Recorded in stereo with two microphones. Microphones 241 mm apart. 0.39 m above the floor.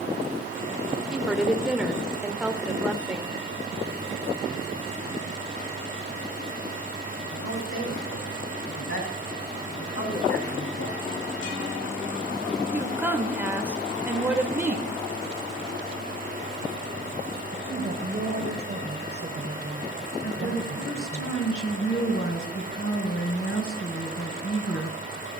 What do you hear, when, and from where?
1.1 s a woman speaking: 5° right (ahead or behind), 0.8 m
7.3 s a man speaking: 70° left (ahead or behind), 3.5 m
12.7 s a woman speaking: 10° right (ahead or behind), 0.9 m
17.5 s a woman speaking: 45° right (ahead or behind), 1.7 m
20.2 s a woman speaking: 55° left (ahead or behind), 2 m